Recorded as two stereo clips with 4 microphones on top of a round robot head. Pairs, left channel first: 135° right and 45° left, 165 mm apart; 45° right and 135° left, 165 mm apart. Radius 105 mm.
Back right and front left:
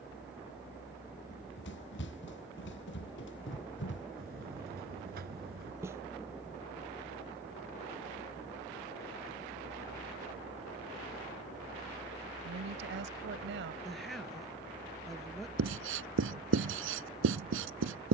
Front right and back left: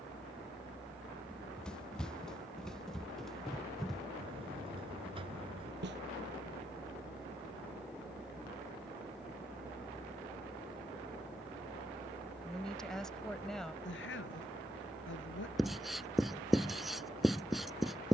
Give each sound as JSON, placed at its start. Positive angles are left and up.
{"t": 1.3, "sound": "running footsteps", "azimuth_deg": -130}
{"t": 4.2, "sound": "a buzzer", "azimuth_deg": 75}
{"t": 5.8, "sound": "a snare drum", "azimuth_deg": 120}
{"t": 12.4, "sound": "a woman speaking", "azimuth_deg": 45}
{"t": 13.8, "sound": "a woman speaking", "azimuth_deg": -50}
{"t": 15.6, "sound": "writing", "azimuth_deg": 50}